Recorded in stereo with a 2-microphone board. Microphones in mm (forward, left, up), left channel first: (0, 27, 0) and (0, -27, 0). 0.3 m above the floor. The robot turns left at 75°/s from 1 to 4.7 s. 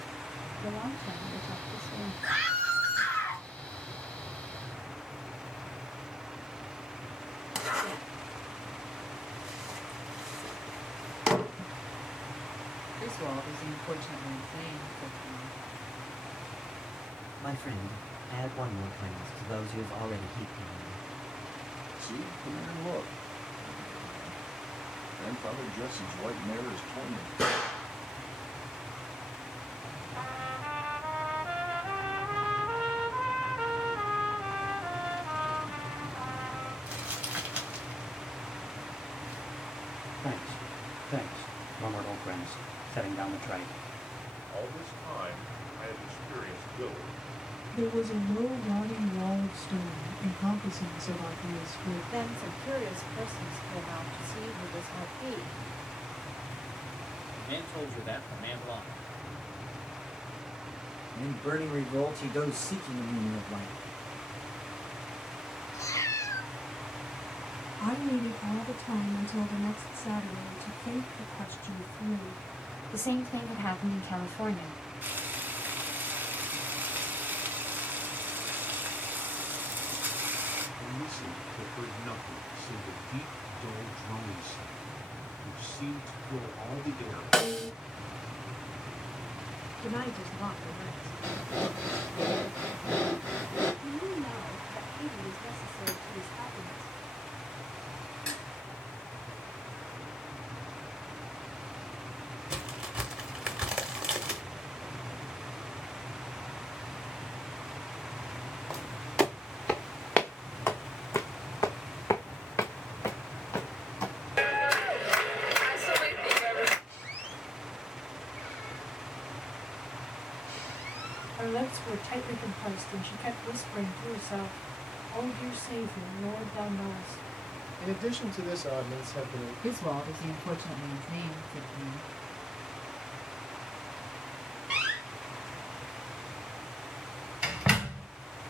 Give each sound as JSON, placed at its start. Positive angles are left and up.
{"t": 0.6, "sound": "a woman speaking", "azimuth_deg": -45, "distance_m": 3.0}
{"t": 2.2, "sound": "a scream", "azimuth_deg": -160, "distance_m": 3.5}
{"t": 7.5, "sound": "a zipper", "side_deg": -10, "distance_m": 1.1}
{"t": 13.0, "sound": "a woman speaking", "side_deg": 20, "distance_m": 1.4}
{"t": 17.4, "sound": "a man speaking", "side_deg": 25, "distance_m": 1.7}
{"t": 22.0, "sound": "a man speaking", "side_deg": -20, "distance_m": 1.5}
{"t": 27.4, "sound": "a gunshot", "side_deg": 10, "distance_m": 1.3}
{"t": 30.1, "sound": "a trumpet", "side_deg": -15, "distance_m": 1.1}
{"t": 36.9, "sound": "crumpling", "side_deg": -25, "distance_m": 1.4}
{"t": 40.2, "sound": "a man speaking", "side_deg": 25, "distance_m": 1.2}
{"t": 44.5, "sound": "a man speaking", "side_deg": -15, "distance_m": 1.3}
{"t": 47.7, "sound": "a woman speaking", "side_deg": -5, "distance_m": 1.5}
{"t": 52.1, "sound": "a woman speaking", "side_deg": -20, "distance_m": 1.0}
{"t": 57.4, "sound": "a man speaking", "side_deg": 30, "distance_m": 1.6}
{"t": 61.1, "sound": "a man speaking", "side_deg": 10, "distance_m": 0.9}
{"t": 65.7, "sound": "a cat meowing", "side_deg": 80, "distance_m": 0.6}
{"t": 67.8, "sound": "a woman speaking", "side_deg": 45, "distance_m": 1.7}
{"t": 72.9, "sound": "a woman speaking", "side_deg": 45, "distance_m": 1.4}
{"t": 75.0, "sound": "frying", "side_deg": -35, "distance_m": 0.7}
{"t": 80.8, "sound": "a man speaking", "side_deg": 15, "distance_m": 2.0}
{"t": 87.3, "sound": "a snare drum", "side_deg": 10, "distance_m": 0.7}
{"t": 89.8, "sound": "a woman speaking", "side_deg": 20, "distance_m": 0.9}
{"t": 91.2, "sound": "breathing", "side_deg": 20, "distance_m": 2.5}
{"t": 93.8, "sound": "a woman speaking", "side_deg": 5, "distance_m": 2.5}
{"t": 95.9, "sound": "hammering", "side_deg": 5, "distance_m": 1.5}
{"t": 98.3, "sound": "dishes clattering", "side_deg": 15, "distance_m": 1.4}
{"t": 102.5, "sound": "a crack", "side_deg": -15, "distance_m": 1.0}
{"t": 108.7, "sound": "footsteps", "side_deg": 5, "distance_m": 1.7}
{"t": 114.4, "sound": "a clap", "side_deg": -10, "distance_m": 1.1}
{"t": 116.9, "sound": "a squeak", "side_deg": 25, "distance_m": 3.0}
{"t": 121.4, "sound": "a woman speaking", "side_deg": 25, "distance_m": 2.5}
{"t": 127.8, "sound": "a man speaking", "side_deg": 0, "distance_m": 1.1}
{"t": 129.6, "sound": "a woman speaking", "side_deg": -25, "distance_m": 2.0}
{"t": 134.7, "sound": "a door slam", "side_deg": -15, "distance_m": 1.3}